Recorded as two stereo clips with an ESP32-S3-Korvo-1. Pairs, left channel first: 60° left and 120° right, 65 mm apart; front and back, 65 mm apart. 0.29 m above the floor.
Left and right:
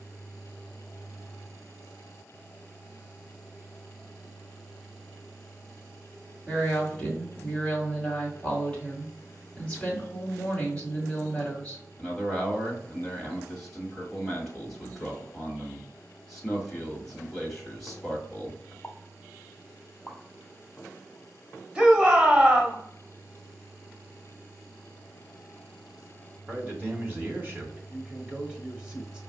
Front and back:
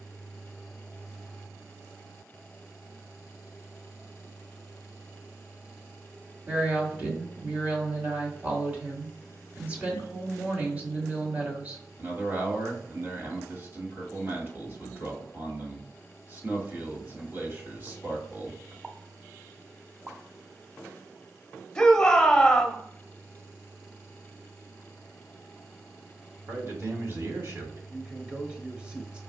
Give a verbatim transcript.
Very often Muriel and I followed him and spent whole mornings in the mill meadows. Another hour, and their amethyst and purple mantles would drop upon them. Snowfields and glaciers sparkle. Tuam! Tried to damage the airship. You can go to your seats.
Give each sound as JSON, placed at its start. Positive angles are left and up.
{"t": 6.5, "sound": "a woman speaking", "azimuth_deg": 125, "distance_m": 1.8}
{"t": 12.0, "sound": "a man speaking", "azimuth_deg": 145, "distance_m": 1.7}
{"t": 18.8, "sound": "a pop", "azimuth_deg": 115, "distance_m": 0.7}
{"t": 21.8, "sound": "a shout", "azimuth_deg": -65, "distance_m": 1.0}
{"t": 26.5, "sound": "a man speaking", "azimuth_deg": -170, "distance_m": 1.5}
{"t": 27.9, "sound": "a man speaking", "azimuth_deg": -165, "distance_m": 1.0}